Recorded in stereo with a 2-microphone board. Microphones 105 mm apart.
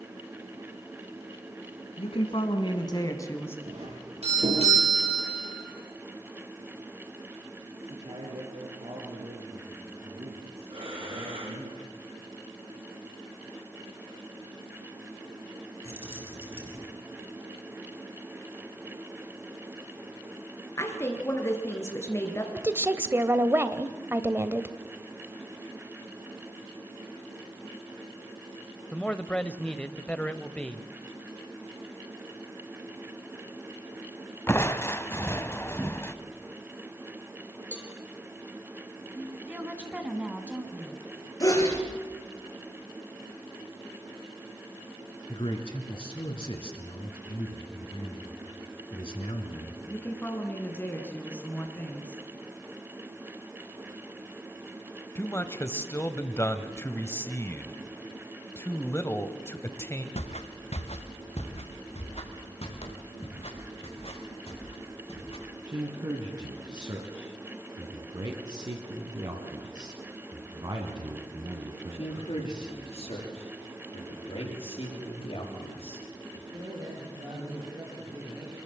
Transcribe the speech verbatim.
You can follow me in a day or two. What's the deal? I think one of the things which made the... But did Shakespeare run away? I demanded. The more the bread is needed, the better it will be. We feel much better now, don't we? The great temple still exists in the left movement of the world. It is now known. You can follow me in a day or two with more things. Too much has still been done to receive. Too little to attain. He encouraged you to search for the great secret of the alchemists and provided you with the money for He encouraged you to search for the great secret of the alchemists.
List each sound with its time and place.
2.0 s a woman speaking: 65° left (ahead or behind), 3.5 m; by 3.6 s 20° left (ahead or behind), 2.5 m
3.7 s a doorbell: 80° right, 9 m
7.8 s a man speaking: 75° right (ahead or behind), 6.5 m
10.7 s breathing: 55° right (ahead or behind), 6.5 m
15.8 s keys jangling: 60° right (ahead or behind), 5 m
20.8 s a woman speaking: 25° left (ahead or behind), 3.5 m
22.5 s a woman speaking: 20° right (ahead or behind), 1.0 m
28.9 s a man speaking: 15° left (ahead or behind), 0.9 m
34.5 s crushing: 25° left (ahead or behind), 1.0 m
37.7 s a cowbell: 20° right (ahead or behind), 2.5 m
39.1 s a woman speaking: 10° right (ahead or behind), 3 m
41.4 s a sneeze: 35° left (ahead or behind), 5 m
45.3 s a man speaking: 55° left (ahead or behind), 2.5 m
49.9 s a woman speaking: 20° left (ahead or behind), 3.5 m
55.1 s a man speaking: 25° left (ahead or behind), 1.4 m
60.1 s footsteps: 80° left, 1.4 m; by 65.4 s 70° left (ahead or behind), 8 m
65.6 s a man speaking: 45° right (ahead or behind), 2.5 m
71.9 s a man speaking: 70° left (ahead or behind), 6 m
76.5 s a man speaking: 40° right (ahead or behind), 7 m